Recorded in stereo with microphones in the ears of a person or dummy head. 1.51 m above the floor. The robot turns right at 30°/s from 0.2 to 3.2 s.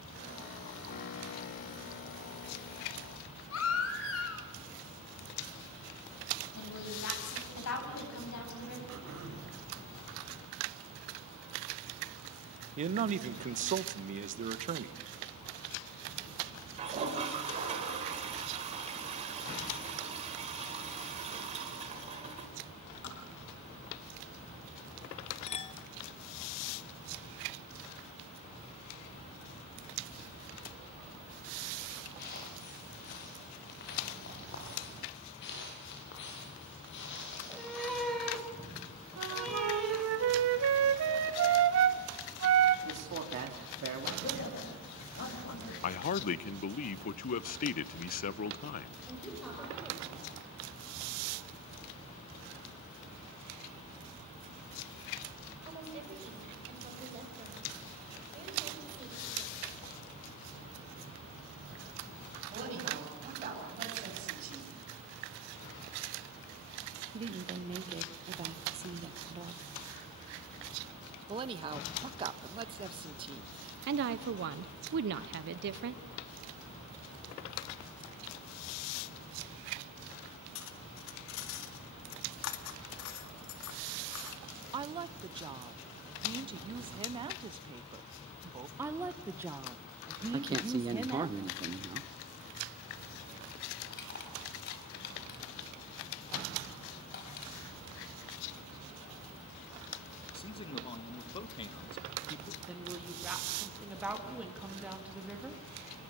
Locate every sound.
3.5 s a baby crying: 80° left, 5 m
6.5 s a woman speaking: 90° left, 8.5 m
8.9 s throat clearing: 85° right, 6 m
12.8 s a man speaking: 40° right (ahead or behind), 1.0 m
16.8 s a toilet flushing: 35° right (ahead or behind), 4 m
23.0 s tapping: 60° left (ahead or behind), 9.5 m
25.5 s a clink: 35° left (ahead or behind), 0.8 m
32.2 s footsteps: 45° left (ahead or behind), 7 m; by 38.4 s 65° left (ahead or behind), 9 m
37.4 s a cat meowing: 5° left (ahead or behind), 3.5 m
39.2 s a flute: 70° right (ahead or behind), 1.6 m
42.9 s a man speaking: 55° right (ahead or behind), 2.5 m
44.2 s a man speaking: 60° left (ahead or behind), 7.5 m
45.8 s a man speaking: 40° left (ahead or behind), 0.7 m
49.1 s a woman speaking: centre (ahead or behind), 7 m
55.6 s a woman speaking: 35° right (ahead or behind), 8 m
62.5 s a woman speaking: 40° right (ahead or behind), 8 m
67.1 s a woman speaking: 25° right (ahead or behind), 1.1 m
71.3 s a woman speaking: 25° right (ahead or behind), 1.0 m
73.9 s a woman speaking: 55° right (ahead or behind), 0.9 m
80.5 s cutlery clinking: 65° left (ahead or behind), 1.7 m
84.7 s a woman speaking: 25° right (ahead or behind), 0.7 m
88.8 s a woman speaking: 10° right (ahead or behind), 0.9 m
90.3 s a man speaking: 20° right (ahead or behind), 0.5 m
93.9 s crushing: 55° left (ahead or behind), 5 m
100.3 s a man speaking: 30° left (ahead or behind), 1.2 m
102.7 s a woman speaking: 5° right (ahead or behind), 1.9 m